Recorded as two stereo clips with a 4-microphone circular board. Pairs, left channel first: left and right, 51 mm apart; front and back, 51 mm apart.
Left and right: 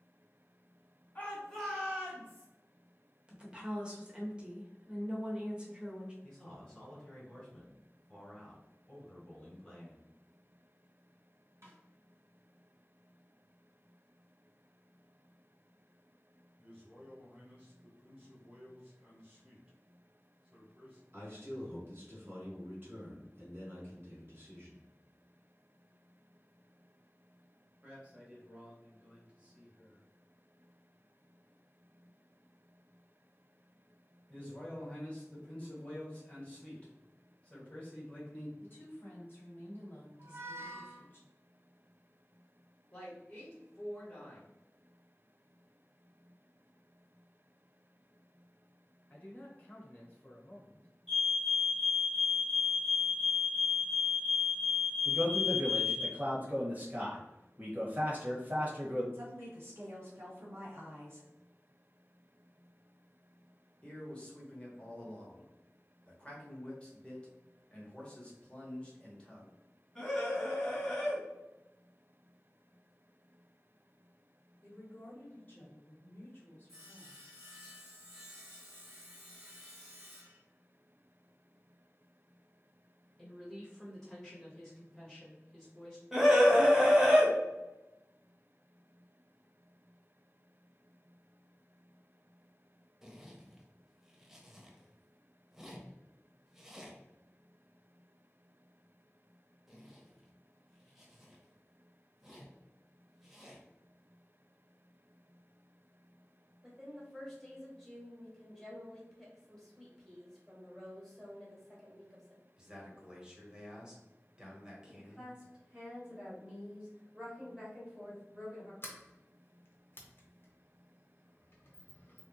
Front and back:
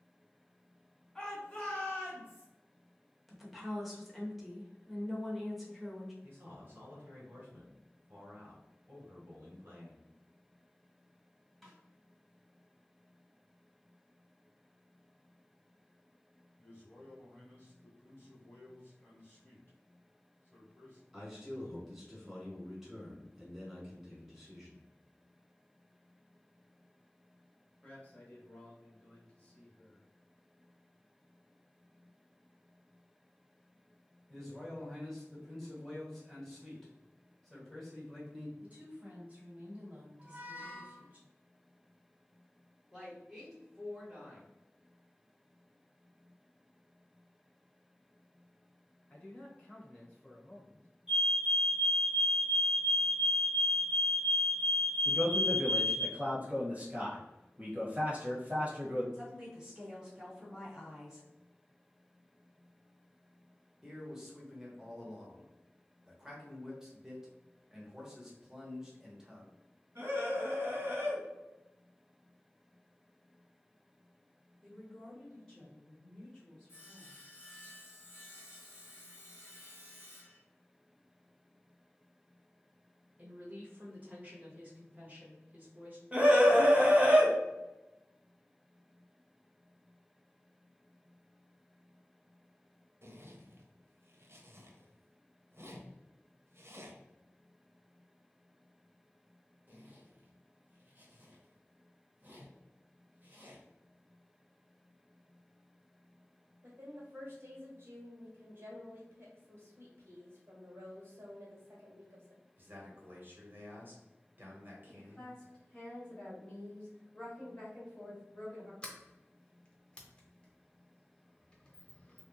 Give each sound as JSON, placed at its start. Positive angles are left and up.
{"t": 1.1, "sound": "a shout", "azimuth_deg": 75, "distance_m": 1.0}
{"t": 3.3, "sound": "a woman speaking", "azimuth_deg": -95, "distance_m": 0.9}
{"t": 6.2, "sound": "a man speaking", "azimuth_deg": 165, "distance_m": 1.9}
{"t": 11.6, "sound": "a snare drum", "azimuth_deg": -85, "distance_m": 2.0}
{"t": 16.6, "sound": "a man speaking", "azimuth_deg": -45, "distance_m": 1.5}
{"t": 21.1, "sound": "a man speaking", "azimuth_deg": -100, "distance_m": 1.8}
{"t": 27.8, "sound": "a man speaking", "azimuth_deg": -45, "distance_m": 1.3}
{"t": 34.3, "sound": "a man speaking", "azimuth_deg": 80, "distance_m": 1.5}
{"t": 38.6, "sound": "a woman speaking", "azimuth_deg": 125, "distance_m": 1.4}
{"t": 40.2, "sound": "a squeak", "azimuth_deg": -115, "distance_m": 0.7}
{"t": 42.9, "sound": "a woman speaking", "azimuth_deg": 105, "distance_m": 1.4}
{"t": 49.1, "sound": "a man speaking", "azimuth_deg": 50, "distance_m": 1.0}
{"t": 51.1, "sound": "a fire alarm", "azimuth_deg": 155, "distance_m": 1.8}
{"t": 55.0, "sound": "a man speaking", "azimuth_deg": -130, "distance_m": 1.3}
{"t": 59.1, "sound": "a woman speaking", "azimuth_deg": -105, "distance_m": 1.4}
{"t": 63.8, "sound": "a man speaking", "azimuth_deg": 115, "distance_m": 1.0}
{"t": 70.0, "sound": "a scream", "azimuth_deg": 170, "distance_m": 1.9}
{"t": 74.6, "sound": "a woman speaking", "azimuth_deg": 75, "distance_m": 0.9}
{"t": 76.7, "sound": "sawing", "azimuth_deg": -15, "distance_m": 1.9}
{"t": 83.2, "sound": "a woman speaking", "azimuth_deg": 165, "distance_m": 0.9}
{"t": 86.1, "sound": "a scream", "azimuth_deg": -160, "distance_m": 1.1}
{"t": 93.0, "sound": "a zipper", "azimuth_deg": -170, "distance_m": 0.5}
{"t": 99.7, "sound": "a zipper", "azimuth_deg": -165, "distance_m": 0.8}
{"t": 106.6, "sound": "a woman speaking", "azimuth_deg": 170, "distance_m": 1.5}
{"t": 112.6, "sound": "a man speaking", "azimuth_deg": -155, "distance_m": 1.1}
{"t": 114.9, "sound": "a woman speaking", "azimuth_deg": -40, "distance_m": 1.5}
{"t": 118.8, "sound": "a sliding door", "azimuth_deg": 65, "distance_m": 0.8}